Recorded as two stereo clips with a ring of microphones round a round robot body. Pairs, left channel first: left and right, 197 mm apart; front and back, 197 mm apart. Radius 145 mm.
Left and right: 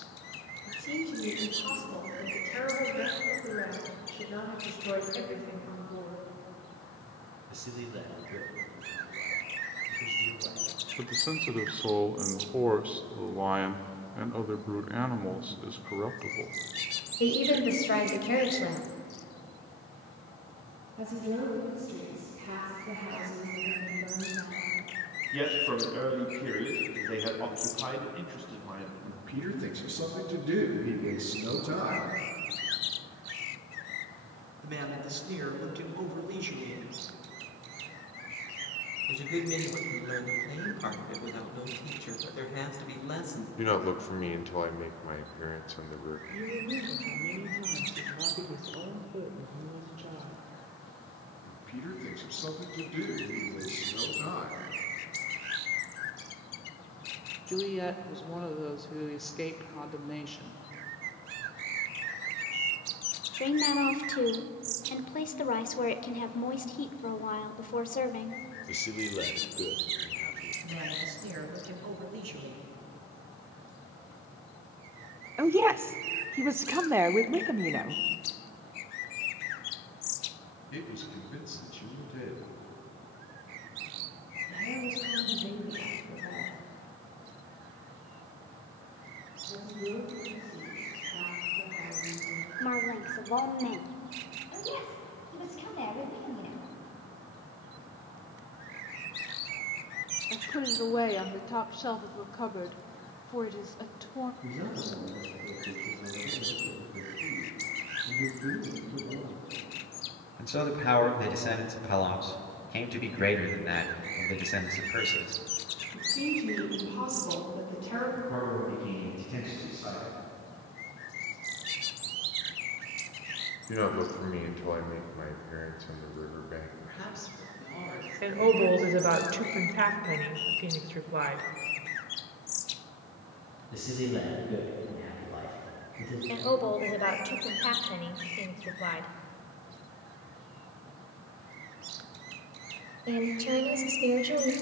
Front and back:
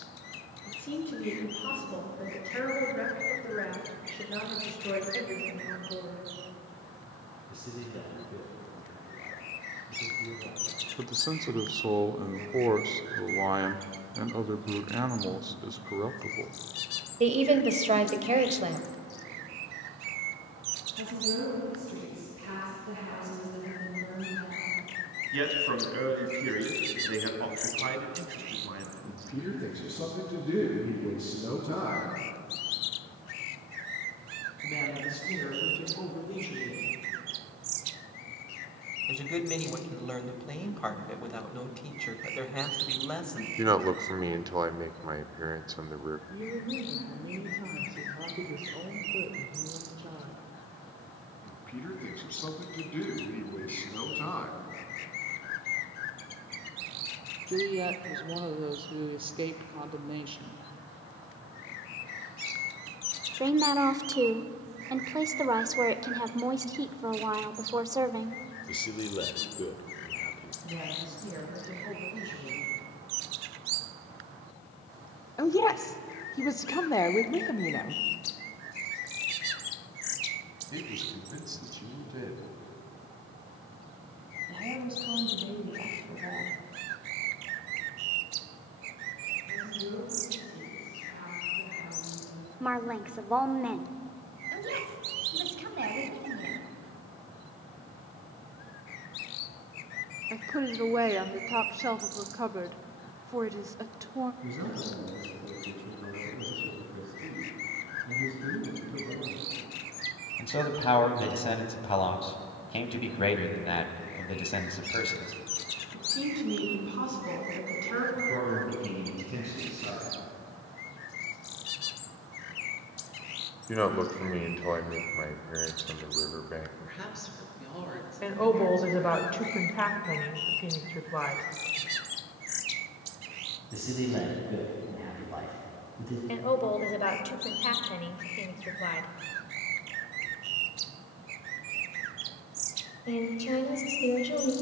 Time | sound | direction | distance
0.7 | a woman speaking | 80° left | 7 m
7.5 | a man speaking | 105° right | 5 m
11.0 | a man speaking | 160° right | 0.9 m
17.2 | a woman speaking | 130° left | 1.8 m
21.0 | a woman speaking | 160° right | 9 m
25.3 | a man speaking | straight behind | 2.5 m
29.0 | a man speaking | 100° right | 5.5 m
34.6 | a man speaking | 70° right | 4 m
39.1 | a man speaking | 85° left | 2.5 m
43.6 | a man speaking | 120° left | 0.9 m
46.3 | a woman speaking | 120° right | 1.5 m
51.4 | a man speaking | 80° left | 4 m
57.5 | a woman speaking | straight behind | 0.8 m
63.4 | a woman speaking | 115° left | 1.0 m
68.7 | a man speaking | 50° left | 1.3 m
70.6 | a man speaking | 105° right | 5 m
75.4 | a woman speaking | 35° right | 0.8 m
80.7 | a man speaking | 110° left | 3 m
84.5 | a woman speaking | 115° left | 4 m
89.5 | a woman speaking | 170° left | 9.5 m
92.6 | a woman speaking | 100° left | 1.1 m
94.5 | a woman speaking | 155° left | 2.5 m
100.3 | a woman speaking | 130° left | 0.8 m
104.4 | a man speaking | 150° right | 3.5 m
110.4 | a man speaking | 60° left | 2.5 m
115.9 | a woman speaking | 160° left | 5.5 m
118.2 | a man speaking | 125° left | 5.5 m
123.7 | a man speaking | 85° left | 1.4 m
126.8 | a woman speaking | 90° left | 8.5 m
128.2 | a woman speaking | 80° right | 1.6 m
133.7 | a man speaking | 105° left | 4 m
136.3 | a woman speaking | 45° left | 1.9 m
143.1 | a woman speaking | 55° right | 2 m